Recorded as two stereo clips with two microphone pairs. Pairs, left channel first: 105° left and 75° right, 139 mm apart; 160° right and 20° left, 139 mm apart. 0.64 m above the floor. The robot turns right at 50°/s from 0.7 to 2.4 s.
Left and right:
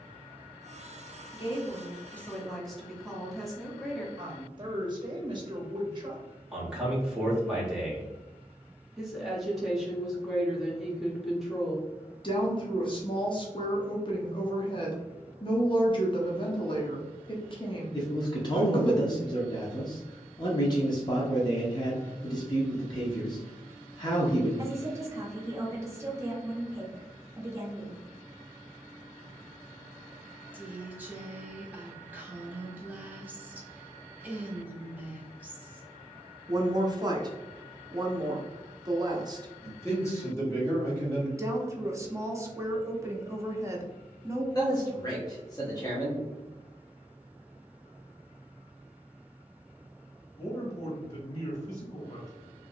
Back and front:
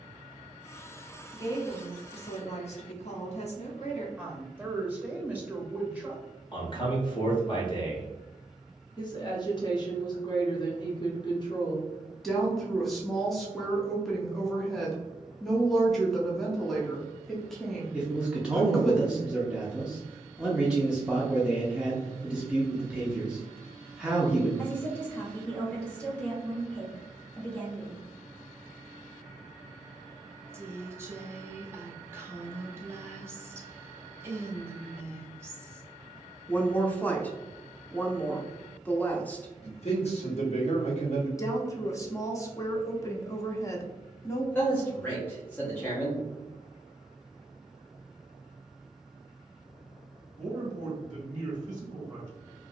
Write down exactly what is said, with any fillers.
Galen, the bird likes to be called, has no greater. On Thursday, Mister Woodchuck. On coming forth by day. His agitation was greater than he could control. Down through a small square opening overhead, no larger than a ventilator, it came. If Mousqueton were with us, observed Athos, on reaching the spot where they had had the dispute with the Tafirs, how he would... As he sipped his coffee, he opened a still damp morning paper and began reading. D J Iconoblast in the mix. One more fight. One more. The last. The pigs, said the beggar. I can never... Down through a small square opening overhead. No... That is great, said the chairman. More important than mere physical hunting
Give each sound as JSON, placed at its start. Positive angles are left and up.
{"t": 1.3, "sound": "a woman speaking", "azimuth_deg": 135, "distance_m": 0.8}
{"t": 4.2, "sound": "a woman speaking", "azimuth_deg": -50, "distance_m": 0.8}
{"t": 6.5, "sound": "a man speaking", "azimuth_deg": -160, "distance_m": 1.1}
{"t": 9.0, "sound": "a woman speaking", "azimuth_deg": -165, "distance_m": 1.0}
{"t": 12.2, "sound": "a woman speaking", "azimuth_deg": 115, "distance_m": 0.6}
{"t": 17.9, "sound": "a man speaking", "azimuth_deg": 100, "distance_m": 0.6}
{"t": 24.6, "sound": "a woman speaking", "azimuth_deg": -95, "distance_m": 0.9}
{"t": 30.5, "sound": "a woman speaking", "azimuth_deg": -10, "distance_m": 0.5}
{"t": 36.5, "sound": "a woman speaking", "azimuth_deg": -90, "distance_m": 0.6}
{"t": 39.6, "sound": "a man speaking", "azimuth_deg": 170, "distance_m": 1.5}
{"t": 41.4, "sound": "a woman speaking", "azimuth_deg": -120, "distance_m": 0.6}
{"t": 44.5, "sound": "a man speaking", "azimuth_deg": 135, "distance_m": 1.0}
{"t": 50.4, "sound": "a man speaking", "azimuth_deg": 75, "distance_m": 1.1}